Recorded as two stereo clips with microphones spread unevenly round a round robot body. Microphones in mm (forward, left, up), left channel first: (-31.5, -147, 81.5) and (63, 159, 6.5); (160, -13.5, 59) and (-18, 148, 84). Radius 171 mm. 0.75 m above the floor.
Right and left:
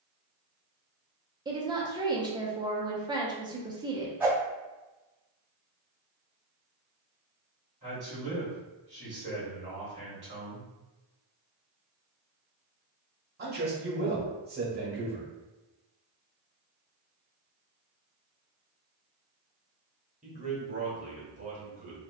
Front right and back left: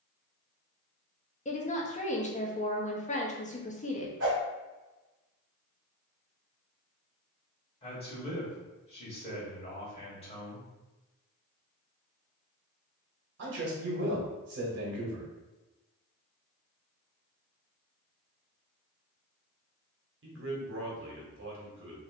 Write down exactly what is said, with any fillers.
It is not strange, therefore, when French was superseded. Had to live, she said in an offhand tone. I trust you will, said Vancouver. He grinned broadly and thought he could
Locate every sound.
1.4 s a woman speaking: 10° left, 0.9 m
4.2 s a whoosh: 170° left, 0.6 m
7.8 s a man speaking: 15° left, 1.7 m
13.4 s a man speaking: 110° left, 1.3 m
20.2 s a man speaking: 120° left, 1.2 m